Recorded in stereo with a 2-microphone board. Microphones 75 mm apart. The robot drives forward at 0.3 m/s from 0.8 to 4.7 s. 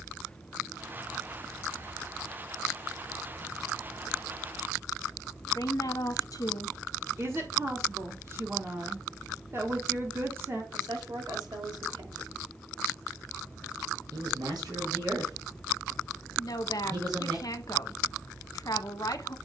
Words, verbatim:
Bring that off too. Is it possible, she went on, that with your good sense for such work as fellows detective? He was master of the earth. No, Babs, we can't go. Travel right home.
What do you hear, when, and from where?
5.5 s a woman speaking: 50° left (ahead or behind), 1.0 m
7.2 s a woman speaking: 35° right (ahead or behind), 1.3 m
10.7 s a woman speaking: 70° right (ahead or behind), 2.5 m
14.1 s a man speaking: 65° right (ahead or behind), 2 m
16.4 s a woman speaking: 55° left (ahead or behind), 0.9 m